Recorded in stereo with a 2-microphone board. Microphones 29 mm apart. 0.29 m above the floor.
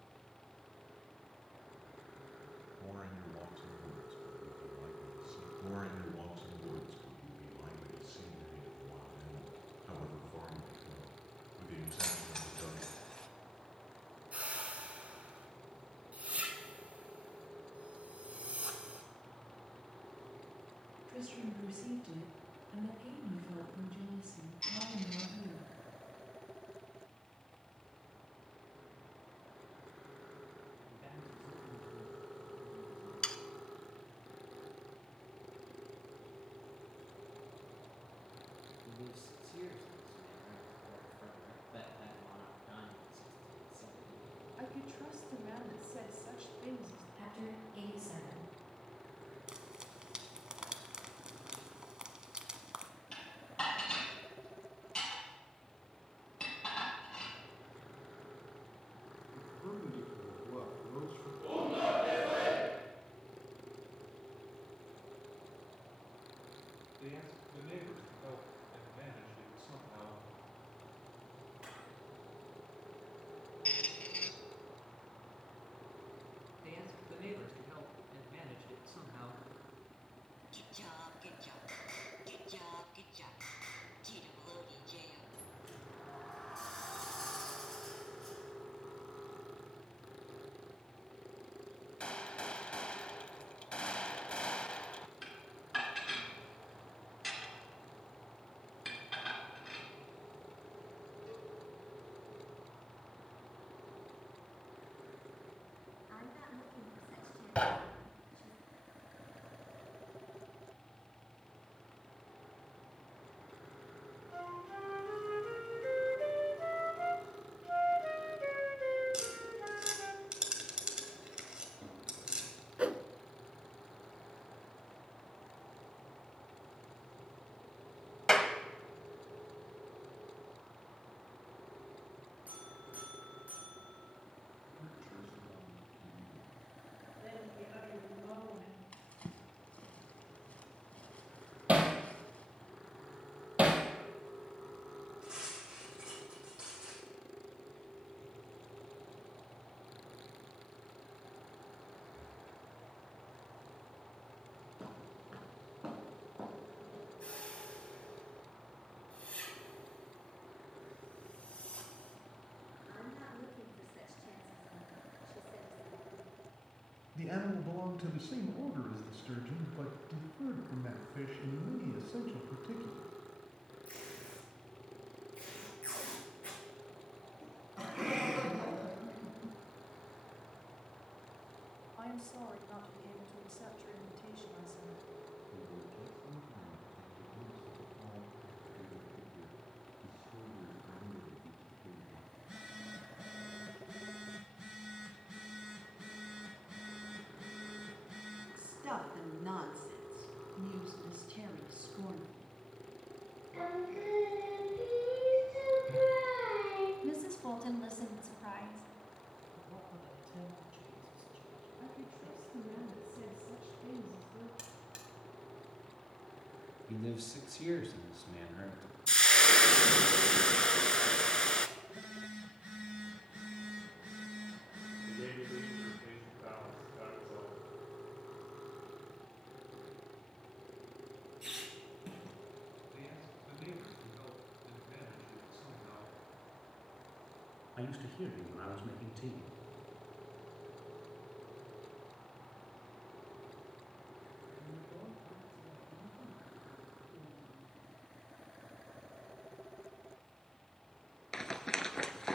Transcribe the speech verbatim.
Or in your wanton woods will you be likely to see, or in your wanton woods will you be likely to see many of the wild animals, however far you may go, with the intention of seduction. Tristram perceived it, and the pain he felt from jealousy all the more hurt. I could trust the man that says such things. Chapter eighty-seven. The, the neighbors could help and manage it somehow. They asked if the neighbors could help and manage it somehow. Good job, good job, good job, good job. G W O D J O. The animal belonged to the same order as the sturgeon, but differed from that fish in many essential particulars. I am sorry not to be able to accept your invitation, I said. We were just in time to get into the hall after the figure disordered under the table. Stuff and nonsense, mused Miss Terry scornfully. Missus Fulton listened in surprise. What would I tell Jesus? I could trust the man that said such things as that. He lived six years in this manner. I used to hear him when I was making tea.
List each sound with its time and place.
2.8 s a man speaking: 25° right (ahead or behind), 1.3 m
5.6 s a man speaking: 5° right (ahead or behind), 4 m
11.9 s keys jangling: 25° left (ahead or behind), 1.0 m
14.3 s a whoosh: 65° right (ahead or behind), 1.4 m
21.1 s a woman speaking: 40° right (ahead or behind), 3.5 m
24.6 s a squeak: 30° left (ahead or behind), 1.0 m
30.9 s a man speaking: 45° right (ahead or behind), 6 m
33.2 s sawing: 40° left (ahead or behind), 0.5 m
38.9 s a man speaking: 5° left (ahead or behind), 3.5 m
44.6 s a woman speaking: 35° right (ahead or behind), 2 m
47.1 s a woman speaking: 40° right (ahead or behind), 7 m
49.5 s frying: 35° right (ahead or behind), 1.0 m
53.1 s dishes clattering: 25° left (ahead or behind), 5 m
59.3 s a man speaking: 60° left (ahead or behind), 2.5 m
61.4 s a shout: 55° right (ahead or behind), 7 m
67.0 s a man speaking: 50° right (ahead or behind), 7.5 m
71.6 s a camera shutter: 45° right (ahead or behind), 7 m
73.7 s a squeak: 70° left (ahead or behind), 0.6 m
76.6 s a man speaking: 45° right (ahead or behind), 2.5 m
80.5 s singing: 20° left (ahead or behind), 1.2 m
85.3 s a sliding door: 15° left (ahead or behind), 2.5 m
92.0 s a gunshot: 45° left (ahead or behind), 0.6 m
95.2 s dishes clattering: 5° right (ahead or behind), 2.5 m
101.3 s a cowbell: 10° left (ahead or behind), 6 m
106.1 s a woman speaking: 40° left (ahead or behind), 3 m
107.5 s knocking: 45° left (ahead or behind), 1.0 m
114.3 s a flute: 25° right (ahead or behind), 1.0 m
119.1 s tapping: 35° right (ahead or behind), 1.7 m
122.8 s a whoosh: 50° right (ahead or behind), 0.5 m
128.3 s a clap: 20° left (ahead or behind), 1.2 m
132.5 s a buzzer: 65° right (ahead or behind), 6 m
134.8 s a man speaking: 30° right (ahead or behind), 7 m
137.2 s a woman speaking: 25° right (ahead or behind), 5 m
138.9 s a drawer: 60° left (ahead or behind), 1.2 m
141.7 s hammering: 55° right (ahead or behind), 2 m
145.2 s cutlery clinking: 40° right (ahead or behind), 8 m
152.1 s breathing: 15° right (ahead or behind), 3.5 m
154.8 s footsteps: 20° right (ahead or behind), 6.5 m; by 157.0 s 25° right (ahead or behind), 8 m
157.2 s a whoosh: 50° left (ahead or behind), 1.9 m
162.9 s a woman speaking: 10° left (ahead or behind), 5.5 m
167.2 s a man speaking: 10° right (ahead or behind), 1.3 m
173.8 s tape being pulled: 55° left (ahead or behind), 5 m
177.4 s laughter: centre (ahead or behind), 2 m
182.0 s a woman speaking: 25° left (ahead or behind), 1.7 m
185.5 s a man speaking: 20° right (ahead or behind), 2 m
192.3 s a phone buzzing: 30° right (ahead or behind), 2.5 m
198.6 s a woman speaking: 50° right (ahead or behind), 2 m
203.5 s singing: 10° right (ahead or behind), 4 m
207.0 s a woman speaking: 35° left (ahead or behind), 1.8 m
209.6 s a man speaking: 45° right (ahead or behind), 2.5 m
211.8 s a woman speaking: 50° right (ahead or behind), 2.5 m
214.6 s a buzzer: 35° right (ahead or behind), 2.0 m
216.9 s a man speaking: centre (ahead or behind), 2 m
219.1 s frying: 35° left (ahead or behind), 0.6 m
221.8 s a phone buzzing: 55° right (ahead or behind), 5.5 m
225.1 s a man speaking: 40° right (ahead or behind), 4.5 m
231.4 s a squeak: 15° right (ahead or behind), 2.5 m
232.9 s a man speaking: 55° right (ahead or behind), 3.5 m
237.8 s a man speaking: 10° left (ahead or behind), 4 m
244.6 s a woman speaking: 25° right (ahead or behind), 6.5 m
251.3 s a rattle: 20° left (ahead or behind), 0.7 m